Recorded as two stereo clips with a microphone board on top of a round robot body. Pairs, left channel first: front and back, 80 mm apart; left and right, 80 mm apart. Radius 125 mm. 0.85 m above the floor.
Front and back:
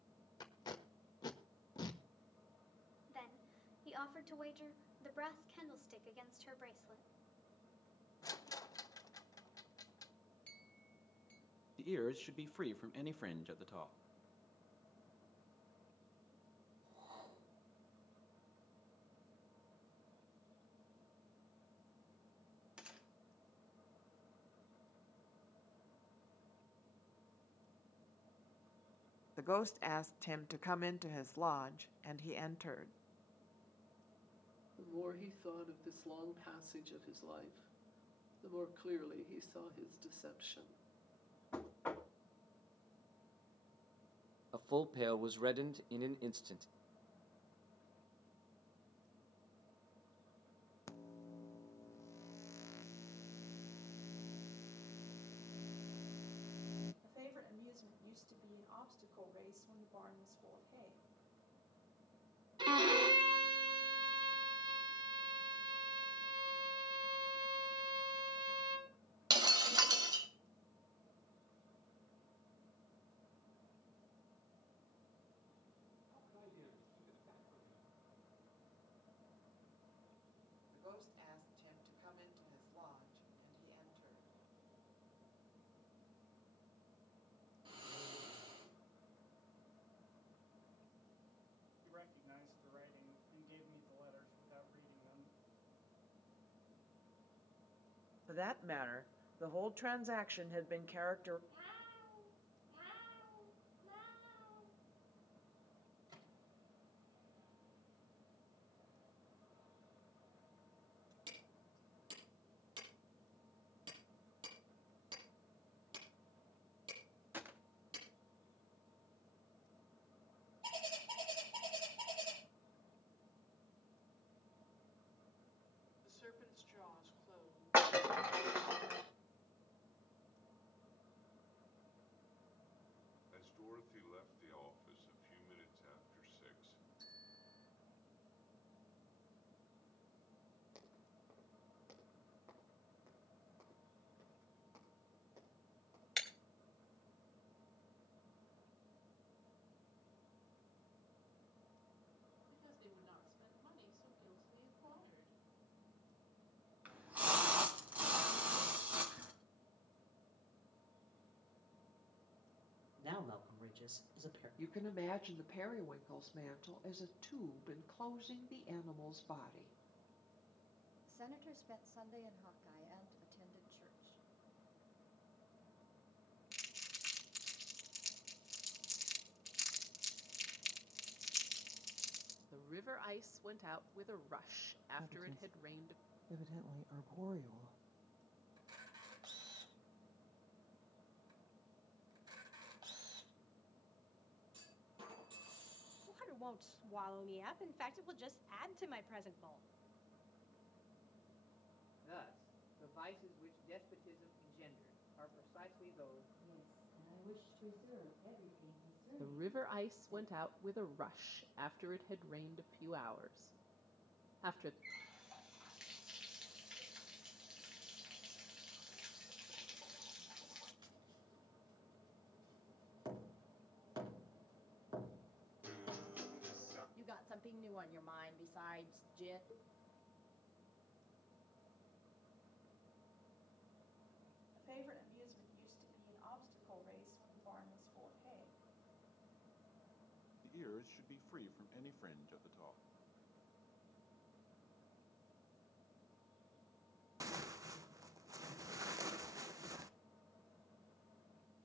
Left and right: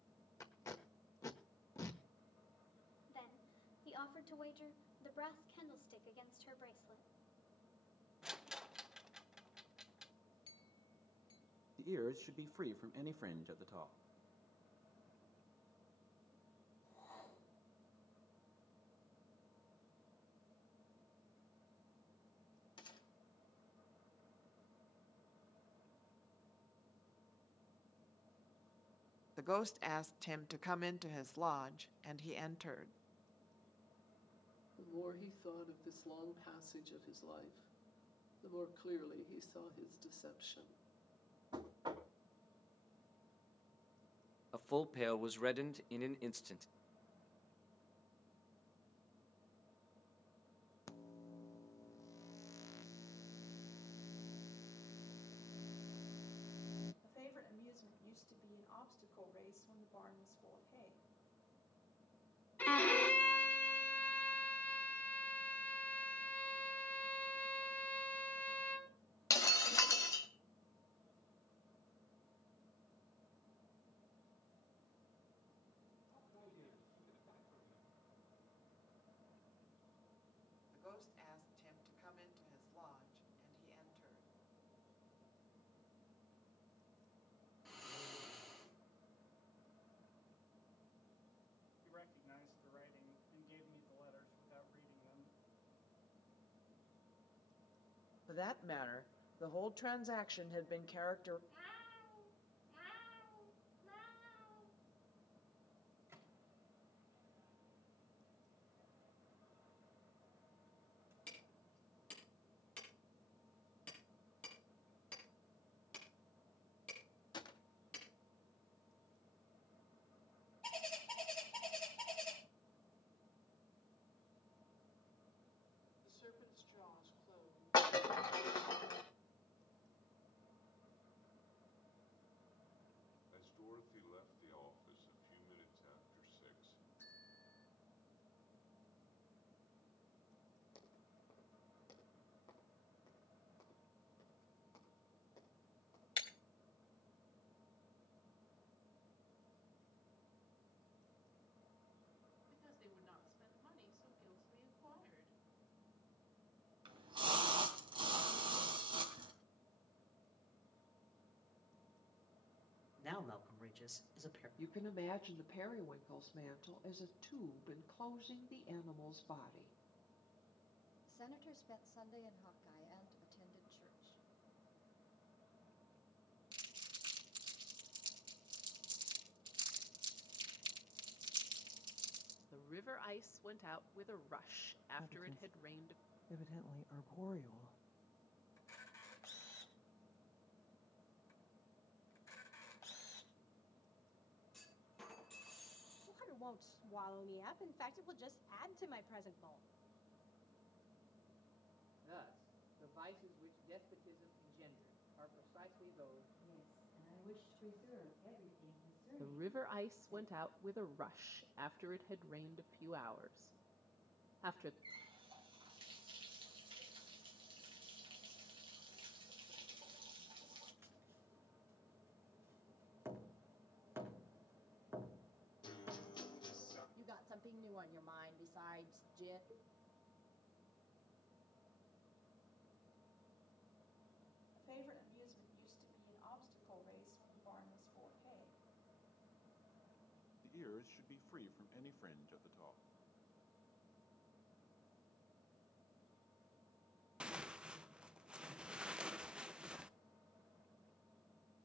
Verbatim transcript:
Then he offered to wager the brass candlestick against her bracelet. The ears should be free from any fringe at the top. The ghost asked him to come into his lodge, and he entered. The more he thought of this long passage of his life, the more clearly he saw his deception. A full pail was reddened in an instant. A favorite amusement used to be an obstacle race when the barn was full of hay. The ghost asked him to come into his lodge, and he entered. He recognized the writing and gave me the letters without reading them. For that matter, the whole transaction had been character... The serpent's jaws closed. As Dorothy left the office a few minutes after six, because they would not spend money so guiltily acquired. Now Malcolm Regis is a per- You can imagine the periwinkle's mantle as a tube enclosing the animal's body. The senator spent Sunday in Hawkeye and attended church. The river ice went out with a rush after it had rained. Evidently arboreal. Water won't swallow me up. In fact, it will just add to my present bulk. Thus, the vices which despotism engendered are precisely those. Yes, and I wish to preserve everything preserved. The river ice went out with a rush after it had rained a few hours. After... You got something new on your mind besides gin? A favorite amusement used to be an obstacle race when the barn was full of hay. The ears should be free from any fringe at the top.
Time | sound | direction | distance
0.4 | tape being pulled | 40° left | 1.3 m
3.1 | a woman speaking | 95° left | 2.5 m
8.2 | a rattle | 10° right | 0.8 m
10.5 | a clink | 75° left | 2.5 m
11.8 | a man speaking | 90° right | 1.0 m
16.8 | a whoosh | 150° left | 2.5 m
22.8 | a gunshot | 105° left | 2.0 m
29.4 | a woman speaking | straight ahead | 0.6 m
34.8 | a woman speaking | 110° left | 3 m
41.5 | knocking | 75° right | 2.5 m
44.5 | a man speaking | straight behind | 0.7 m
50.9 | a microwave | 50° left | 0.6 m
57.0 | a woman speaking | 140° left | 7 m
62.6 | a violin | 160° left | 1.9 m
69.3 | breaking glass | 140° left | 1.3 m
76.1 | a man speaking | 130° left | 8.5 m
80.7 | a woman speaking | 175° left | 4.5 m
87.7 | snoring | straight behind | 4.5 m
91.8 | a man speaking | 135° left | 4.5 m
98.3 | a woman speaking | 120° left | 1.0 m
101.5 | a cat meowing | straight behind | 6 m
106.1 | a microwave | 145° right | 4.5 m
111.3 | hammering | 165° left | 7.5 m
117.3 | a gunshot | 115° left | 1.5 m
120.6 | a bird | 170° left | 7.5 m
126.0 | a woman speaking | 90° left | 6.5 m
127.7 | breaking glass | 120° left | 5 m
133.3 | a man speaking | 85° left | 4.5 m
137.0 | a bell | 155° left | 4.5 m
140.8 | footsteps | 105° left | 2.5 m
146.2 | breaking glass | 90° left | 2.5 m
152.5 | a woman speaking | 165° right | 6.5 m
156.8 | a splash | 110° right | 1.8 m
163.0 | a man speaking | straight behind | 2.5 m
164.6 | a woman speaking | 65° left | 1.7 m
171.1 | a woman speaking | 125° left | 2.5 m
176.5 | crumpling | 90° right | 3.5 m
182.5 | a woman speaking | 140° left | 1.0 m
184.9 | a woman speaking | 150° left | 0.7 m
188.6 | a camera shutter | 145° left | 2.5 m
194.5 | a clunk | 175° left | 5 m
196.1 | a woman speaking | 100° left | 1.3 m
202.0 | a man speaking | 60° right | 2 m
206.4 | a woman speaking | 160° left | 8 m
209.2 | a woman speaking | 140° right | 0.8 m
214.8 | a running tap | 100° right | 2.0 m
220.8 | tapping | 150° right | 4 m
225.6 | a guitar | 110° left | 1.7 m
227.0 | a woman speaking | 110° right | 1.5 m
229.5 | a cowbell | 140° right | 5 m
234.6 | a woman speaking | 120° left | 8 m
240.4 | a man speaking | 45° left | 1.1 m
247.2 | tearing paper | 160° right | 1.1 m